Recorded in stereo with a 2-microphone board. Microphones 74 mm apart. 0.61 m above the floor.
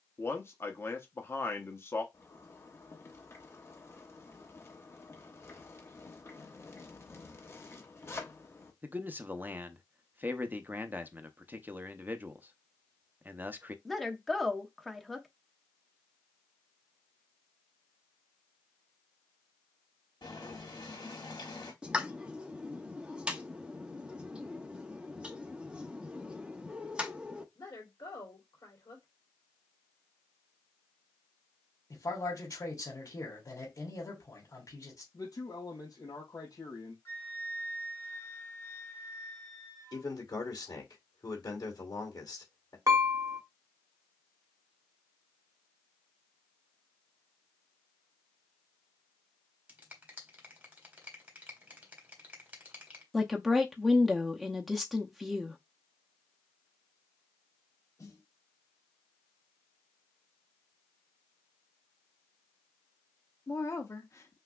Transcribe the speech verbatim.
Once I glanced behind and saw The goodness of the land favored the aggrandizement of particular individuals, and thus created. Let her go, cried Hook. Let her go, cried Hook. A far larger trait centered here than at any other point on Puget's. The two elements in our criterion. Even the garter snake, who had been there the longest. Like a bright window in a distant view. Moreover,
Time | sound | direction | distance
0.2 | a man speaking | 35° left (ahead or behind) | 0.8 m
2.1 | a zipper | 35° left (ahead or behind) | 1.0 m
8.8 | a man speaking | 25° right (ahead or behind) | 0.6 m
13.8 | a woman speaking | 5° left (ahead or behind) | 0.8 m
20.2 | boiling | 80° left | 2.5 m
21.8 | a pop | 15° right (ahead or behind) | 0.7 m
27.6 | a woman speaking | 65° left (ahead or behind) | 2.5 m
31.9 | a man speaking | 55° left (ahead or behind) | 2.5 m
35.1 | a man speaking | 55° left (ahead or behind) | 2.5 m
37.0 | a flute | 40° left (ahead or behind) | 1.5 m
39.9 | a man speaking | 65° left (ahead or behind) | 2 m
42.9 | dishes clattering | 50° right (ahead or behind) | 1.8 m
49.7 | a finger snap | 20° right (ahead or behind) | 1.5 m
53.1 | a woman speaking | centre (ahead or behind) | 0.6 m
58.0 | a snare drum | 50° left (ahead or behind) | 2.5 m
63.5 | a woman speaking | 45° left (ahead or behind) | 0.9 m